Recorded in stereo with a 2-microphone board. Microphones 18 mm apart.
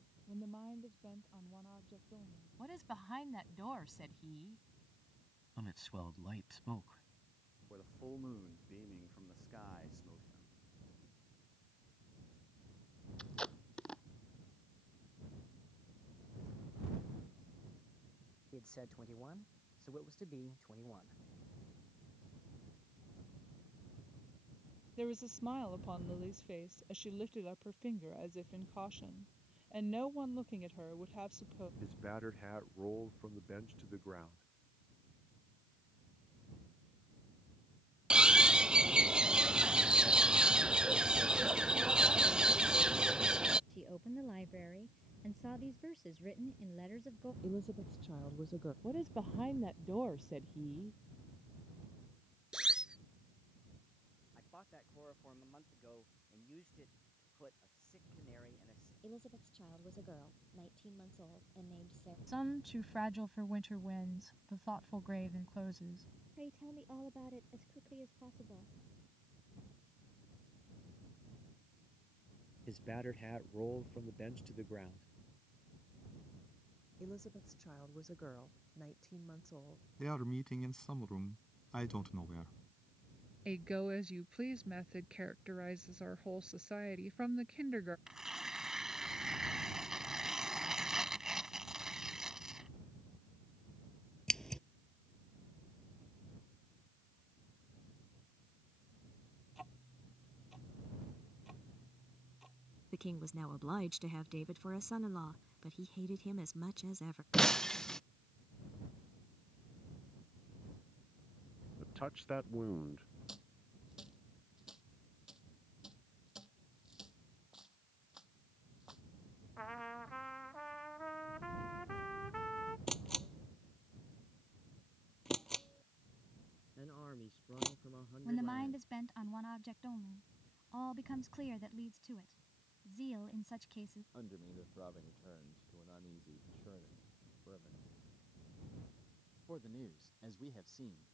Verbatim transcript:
when the mind is bent on one object only. "What is behind that door?" said he. From it swelled light smoke, where the full moon, beaming from the sky, smote them. He had said twenty-one, so it was to be twenty-one. There was a smile upon Lily's face as she lifted up her finger as if in caution, and no one looking at her would have supposed. His battered hat rolled from the bench to the ground. She opened the library and saw these verses written in letters of gold. Elizabeth's child was a girl. "What is behind that door?" said he. "I bought that chloroform a month ago and used it to put a sick canary in a..." Elizabeth's child was a girl, nineteen months old, and named Sarah. "Some too fragile for winter winds, the thoughtful grave encloses." "Pray tell me all about it as quickly as possible." His battered hat rolled from the bench to the ground. Elizabeth's child was a girl, nineteen months old. "They are meeting in some room. I don't know where." A go-as-you-please method characterizes our whole society from the kindergarten. The king was now obliged to have David for a son-in-law, but he hated him as much as ever. But touch that wound. An army sprung from a hundred. When the mind is bent on one object only, all becomes clear that leads to it. Zeal in such cases. Under me the throbbing turned to an uneasy churning ferment. For the news, as we have seen,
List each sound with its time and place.
0.3 s a woman speaking: centre (ahead or behind); by 2.5 s 10° right (ahead or behind)
2.6 s a woman speaking: 5° right (ahead or behind)
5.6 s a man speaking: 5° left (ahead or behind)
7.7 s a man speaking: 5° left (ahead or behind)
13.2 s tape being pulled: 75° left (ahead or behind)
18.5 s a man speaking: 70° left (ahead or behind)
25.0 s a woman speaking: 55° right (ahead or behind)
31.8 s a man speaking: 30° right (ahead or behind)
38.1 s a bird: 75° right (ahead or behind)
43.7 s a woman speaking: centre (ahead or behind)
47.4 s a woman speaking: 5° right (ahead or behind)
48.8 s a woman speaking: 30° right (ahead or behind)
52.5 s a siren: 55° right (ahead or behind)
54.4 s a man speaking: 60° left (ahead or behind)
59.0 s a woman speaking: 45° left (ahead or behind)
62.3 s a woman speaking: 10° right (ahead or behind)
66.3 s a woman speaking: 55° right (ahead or behind)
72.7 s a man speaking: 40° left (ahead or behind)
77.0 s a woman speaking: 20° left (ahead or behind)
80.0 s a man speaking: 40° left (ahead or behind)
83.5 s a woman speaking: 60° right (ahead or behind)
88.1 s tearing paper: 35° right (ahead or behind)
94.3 s scissors: 40° left (ahead or behind)
99.5 s ticking: 10° right (ahead or behind)
102.9 s a woman speaking: 15° right (ahead or behind)
107.3 s breaking glass: 35° left (ahead or behind)
111.8 s a man speaking: 30° right (ahead or behind)
113.3 s a dropped coin: 40° right (ahead or behind)
119.6 s a trumpet: 35° left (ahead or behind)
122.9 s a camera shutter: 30° left (ahead or behind)
126.8 s a man speaking: 40° left (ahead or behind)
128.2 s a woman speaking: 5° right (ahead or behind)
134.1 s a man speaking: 20° left (ahead or behind)
139.5 s a man speaking: 20° left (ahead or behind)